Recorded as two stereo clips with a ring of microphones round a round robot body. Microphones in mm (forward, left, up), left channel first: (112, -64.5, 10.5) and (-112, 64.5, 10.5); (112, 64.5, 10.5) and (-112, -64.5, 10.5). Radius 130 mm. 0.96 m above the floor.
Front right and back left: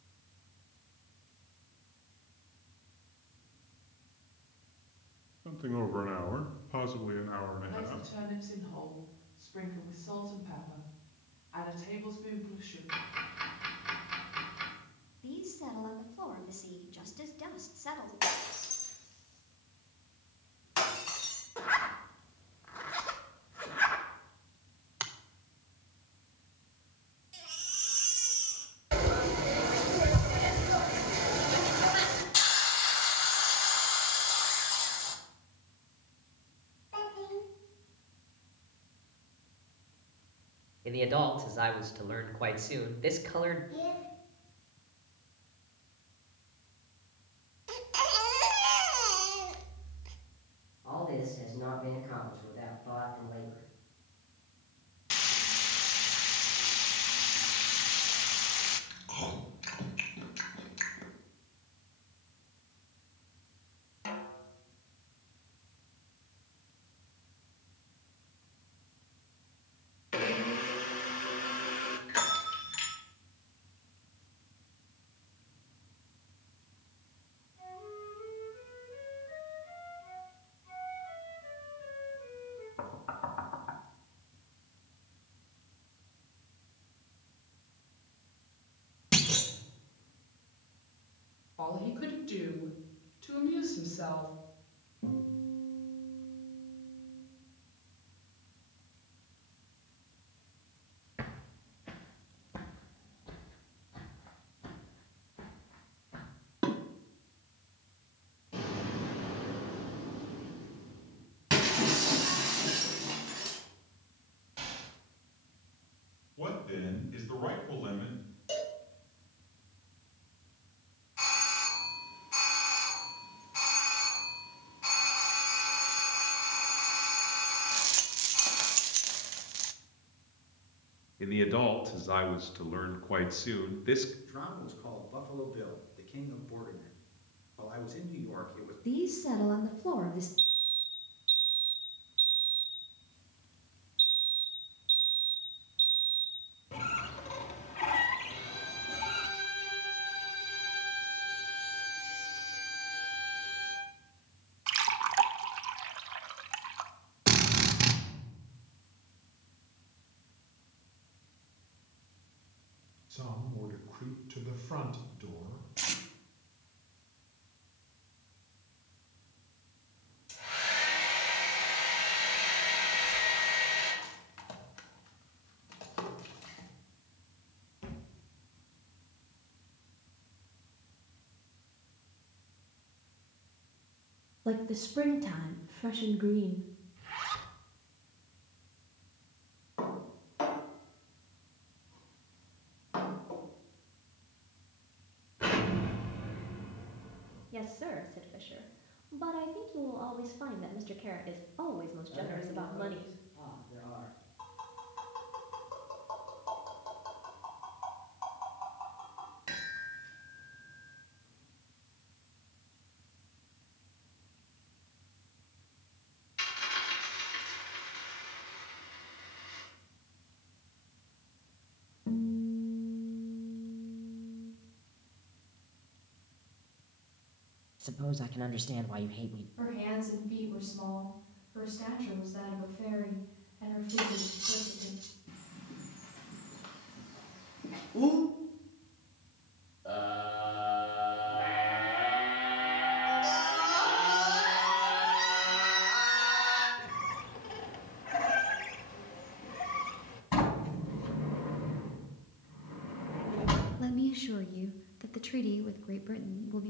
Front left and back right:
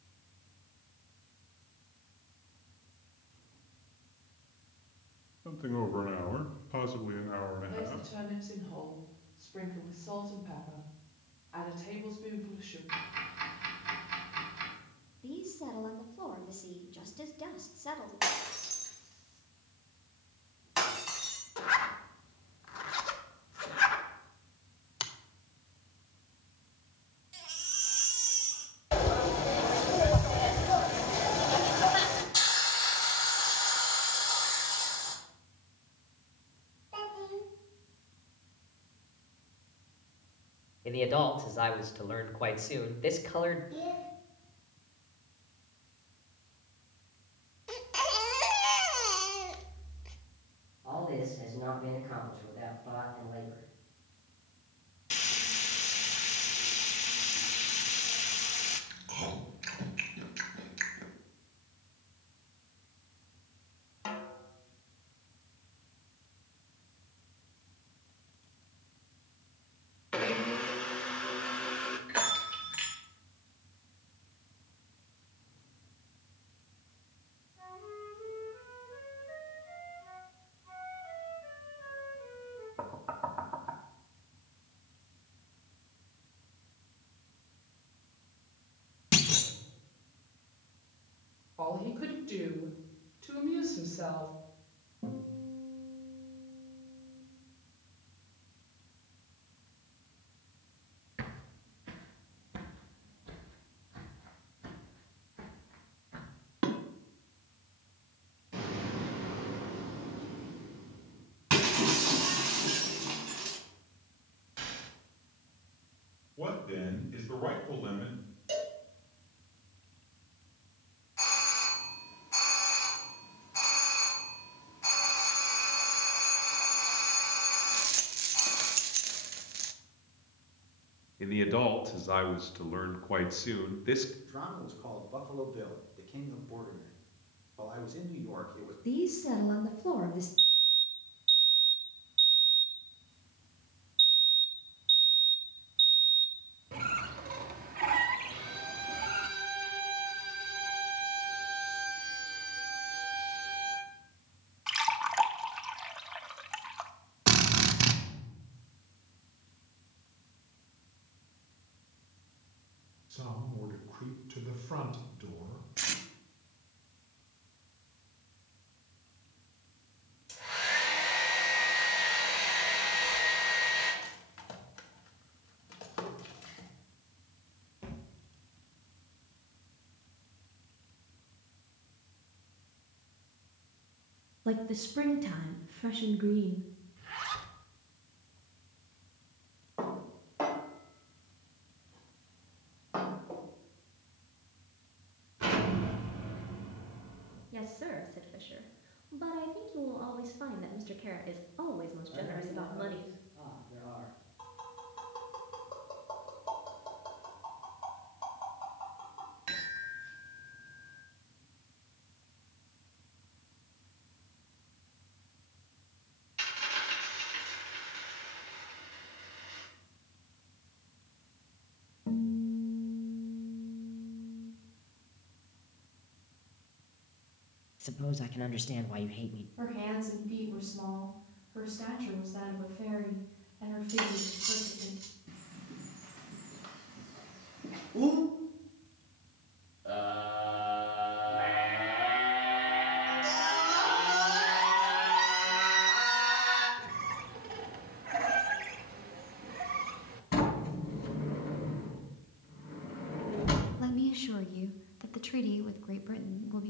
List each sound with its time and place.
5.5 s a man speaking: 105° left, 0.9 m; by 8.7 s 20° right, 1.9 m
7.7 s a woman speaking: 60° right, 2.5 m
12.9 s ticking: 125° right, 2.5 m
15.2 s a woman speaking: 40° right, 1.7 m
18.2 s breaking glass: 60° right, 3 m
21.6 s a zipper: 50° left, 0.9 m
25.0 s a finger snap: 75° left, 0.7 m
27.3 s a baby crying: 145° right, 1.8 m
28.9 s frying: 95° left, 1.3 m
32.3 s a hiss: 45° right, 1.1 m
36.9 s a child speaking: 80° right, 3.5 m
40.9 s a man speaking: 95° left, 1.2 m
43.7 s a child speaking: 65° right, 2 m
47.7 s a baby crying: 120° left, 0.8 m
50.8 s a man speaking: 85° right, 3.5 m
55.1 s frying: 35° right, 0.7 m
58.9 s chewing: 95° right, 1.7 m
64.0 s a snare drum: 20° left, 1.5 m
70.1 s a blender: 50° right, 0.9 m
72.1 s a bell: 65° right, 1.6 m
77.6 s a flute: 75° right, 3.5 m
82.8 s knocking: 70° right, 1.3 m
89.1 s a clunk: 60° left, 1.1 m
91.6 s a woman speaking: 70° right, 4 m
95.0 s a guitar: 80° right, 5 m
101.2 s footsteps: 135° right, 1.2 m; by 106.3 s 95° right, 4 m
106.6 s dishes clattering: 135° right, 1.2 m
108.5 s an explosion: 100° right, 5 m
111.5 s breaking glass: 135° right, 4 m
114.6 s an explosion: 155° right, 1.0 m
116.4 s a man speaking: 50° right, 3.5 m
118.5 s a cowbell: 95° right, 2.0 m
121.2 s a doorbell: 50° right, 2.5 m
127.7 s a rattle: 155° left, 0.6 m
131.2 s a man speaking: 5° right, 1.0 m
134.2 s a man speaking: 75° right, 2.5 m
138.8 s a woman speaking: straight ahead, 1.0 m
140.4 s a fire alarm: 165° right, 2 m
146.7 s a squeak: 95° right, 0.7 m
148.3 s a violin: 100° right, 4.5 m
154.7 s a splash: 120° left, 0.5 m
157.3 s a drill: 165° right, 0.7 m
163.1 s a man speaking: 175° right, 1.3 m
165.8 s tape being pulled: 155° right, 1.0 m
170.3 s a hair dryer: 60° right, 4.5 m
174.0 s a rattle: 5° right, 1.3 m
177.8 s a thud: 70° right, 4 m
184.4 s a woman speaking: 135° right, 0.9 m
187.0 s a zipper: 175° left, 0.9 m
189.8 s dishes clattering: 70° right, 3.5 m
195.4 s an explosion: 115° right, 4.5 m
197.5 s a woman speaking: 165° right, 1.0 m
202.1 s a man speaking: 90° right, 3 m
204.4 s tapping: 40° right, 2.5 m
209.5 s a chime: 135° right, 3 m
216.4 s a dropped coin: 85° right, 5.5 m
222.1 s a guitar: 10° left, 1.1 m
227.8 s a man speaking: 85° left, 0.5 m
229.6 s a woman speaking: 85° right, 4.5 m
233.9 s cutlery clinking: 135° right, 1.7 m
235.3 s a bird: 90° right, 2.5 m
239.8 s a scream: 105° right, 4.5 m
246.8 s a squeak: 90° right, 0.7 m
250.3 s a sliding door: 25° right, 4 m
253.8 s a woman speaking: 20° left, 0.8 m